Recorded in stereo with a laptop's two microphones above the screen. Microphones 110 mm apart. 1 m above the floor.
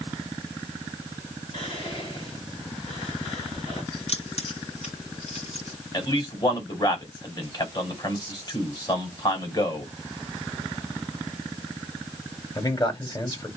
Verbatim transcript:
At least one of the rabbits had been kept on the premises too some time ago. Evan got his hands free.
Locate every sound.
1.5 s whispering: 55° left (ahead or behind), 5 m
3.9 s keys jangling: 65° left (ahead or behind), 6.5 m
5.9 s a man speaking: 40° left (ahead or behind), 5 m
12.6 s a man speaking: 35° left (ahead or behind), 3.5 m